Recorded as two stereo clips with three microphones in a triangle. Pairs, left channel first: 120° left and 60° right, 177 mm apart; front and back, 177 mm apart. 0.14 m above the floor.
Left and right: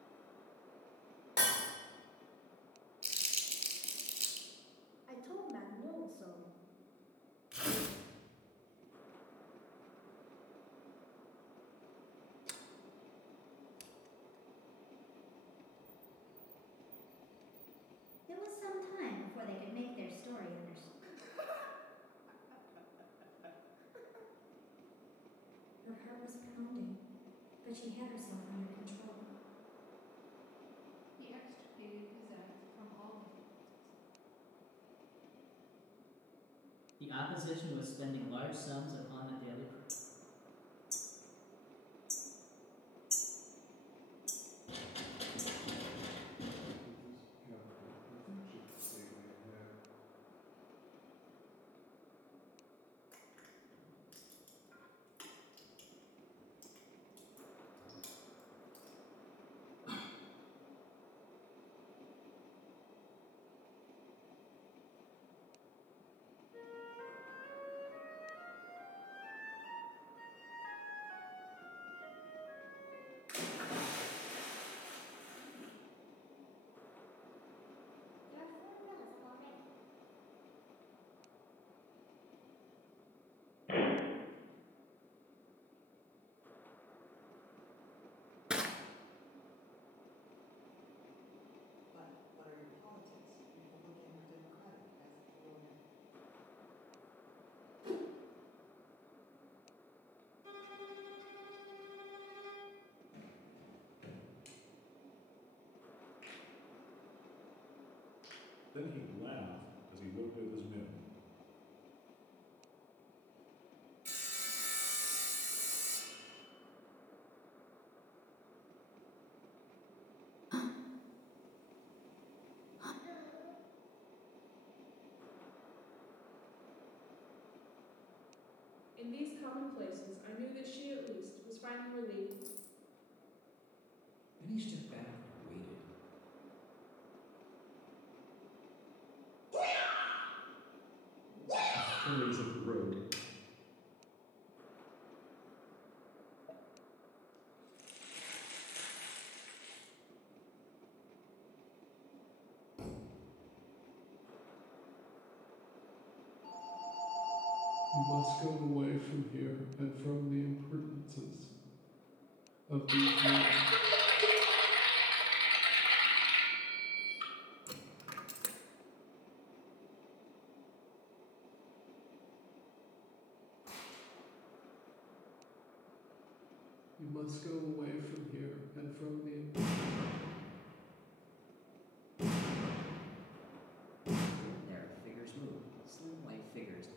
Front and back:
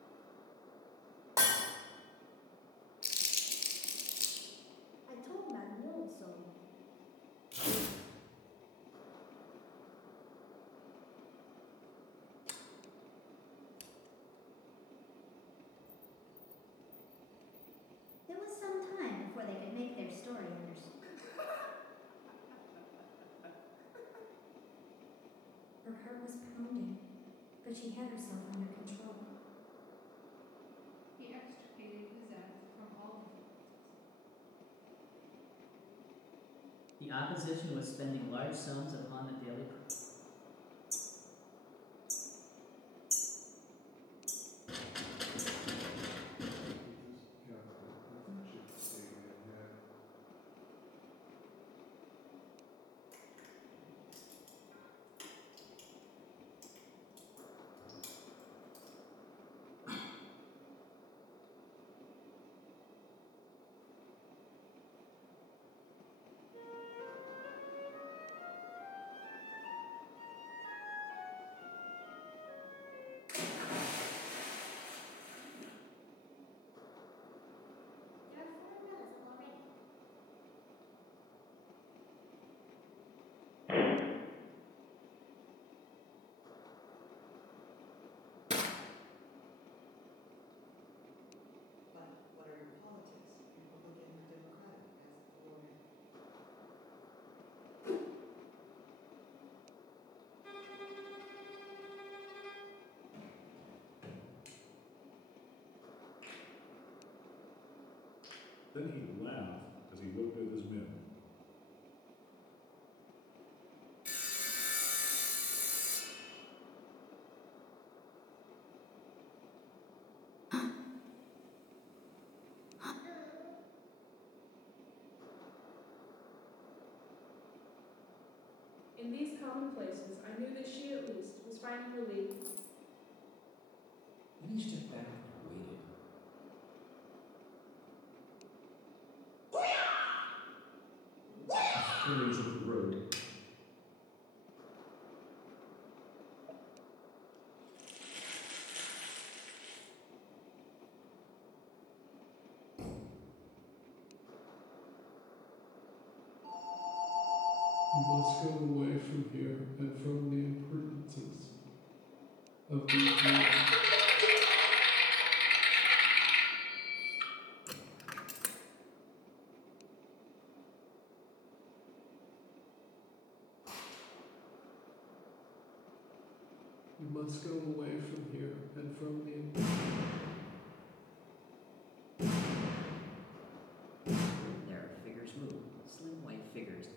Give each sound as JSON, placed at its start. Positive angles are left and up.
{"t": 1.4, "sound": "breaking glass", "azimuth_deg": 105, "distance_m": 3.0}
{"t": 3.0, "sound": "crumpling", "azimuth_deg": -15, "distance_m": 1.4}
{"t": 5.1, "sound": "a woman speaking", "azimuth_deg": 50, "distance_m": 1.6}
{"t": 7.5, "sound": "tearing paper", "azimuth_deg": -145, "distance_m": 1.2}
{"t": 12.5, "sound": "a sliding door", "azimuth_deg": -45, "distance_m": 0.6}
{"t": 18.3, "sound": "a woman speaking", "azimuth_deg": 110, "distance_m": 1.9}
{"t": 21.0, "sound": "laughter", "azimuth_deg": -50, "distance_m": 1.1}
{"t": 25.8, "sound": "a woman speaking", "azimuth_deg": 105, "distance_m": 2.5}
{"t": 31.2, "sound": "a woman speaking", "azimuth_deg": -170, "distance_m": 2.5}
{"t": 37.0, "sound": "a man speaking", "azimuth_deg": 70, "distance_m": 1.9}
{"t": 39.9, "sound": "hammering", "azimuth_deg": -155, "distance_m": 1.1}
{"t": 44.7, "sound": "a rattle", "azimuth_deg": 90, "distance_m": 0.9}
{"t": 46.8, "sound": "a man speaking", "azimuth_deg": 140, "distance_m": 2.0}
{"t": 48.7, "sound": "cutlery clinking", "azimuth_deg": -140, "distance_m": 1.9}
{"t": 53.1, "sound": "crushing", "azimuth_deg": -165, "distance_m": 2.0}
{"t": 59.9, "sound": "a cough", "azimuth_deg": 120, "distance_m": 1.3}
{"t": 66.5, "sound": "a flute", "azimuth_deg": -155, "distance_m": 1.3}
{"t": 73.3, "sound": "a splash", "azimuth_deg": -160, "distance_m": 2.0}
{"t": 78.3, "sound": "a woman speaking", "azimuth_deg": 175, "distance_m": 3.0}
{"t": 83.7, "sound": "a pop", "azimuth_deg": 100, "distance_m": 2.5}
{"t": 88.5, "sound": "crushing", "azimuth_deg": -145, "distance_m": 0.7}
{"t": 91.9, "sound": "a woman speaking", "azimuth_deg": 180, "distance_m": 3.0}
{"t": 97.8, "sound": "a whoosh", "azimuth_deg": -60, "distance_m": 1.4}
{"t": 100.4, "sound": "a violin", "azimuth_deg": -95, "distance_m": 1.5}
{"t": 103.1, "sound": "footsteps", "azimuth_deg": 130, "distance_m": 3.0}
{"t": 104.5, "sound": "a crack", "azimuth_deg": 100, "distance_m": 2.5}
{"t": 106.2, "sound": "a pop", "azimuth_deg": 120, "distance_m": 2.5}
{"t": 108.7, "sound": "a man speaking", "azimuth_deg": -35, "distance_m": 1.3}
{"t": 114.0, "sound": "sawing", "azimuth_deg": -25, "distance_m": 0.7}
{"t": 120.5, "sound": "a gasp", "azimuth_deg": 90, "distance_m": 0.5}
{"t": 123.0, "sound": "a child speaking", "azimuth_deg": 100, "distance_m": 1.8}
{"t": 129.0, "sound": "a woman speaking", "azimuth_deg": 105, "distance_m": 3.0}
{"t": 132.3, "sound": "a dropped coin", "azimuth_deg": 80, "distance_m": 0.6}
{"t": 134.4, "sound": "a man speaking", "azimuth_deg": 120, "distance_m": 2.5}
{"t": 139.5, "sound": "a shout", "azimuth_deg": 110, "distance_m": 3.0}
{"t": 141.7, "sound": "a man speaking", "azimuth_deg": 180, "distance_m": 1.8}
{"t": 143.1, "sound": "a snare drum", "azimuth_deg": 120, "distance_m": 0.8}
{"t": 146.5, "sound": "crumpling", "azimuth_deg": 140, "distance_m": 0.8}
{"t": 152.8, "sound": "a thud", "azimuth_deg": -155, "distance_m": 2.0}
{"t": 156.4, "sound": "a phone ringing", "azimuth_deg": 175, "distance_m": 2.5}
{"t": 157.9, "sound": "a woman speaking", "azimuth_deg": -155, "distance_m": 3.0}
{"t": 162.9, "sound": "typing on a keyboard", "azimuth_deg": 0, "distance_m": 0.8}
{"t": 167.7, "sound": "a dropped coin", "azimuth_deg": -90, "distance_m": 0.5}
{"t": 173.7, "sound": "a gunshot", "azimuth_deg": 70, "distance_m": 1.5}
{"t": 177.0, "sound": "a woman speaking", "azimuth_deg": 75, "distance_m": 1.4}
{"t": 179.5, "sound": "an explosion", "azimuth_deg": -150, "distance_m": 2.0}
{"t": 184.4, "sound": "a man speaking", "azimuth_deg": 75, "distance_m": 1.3}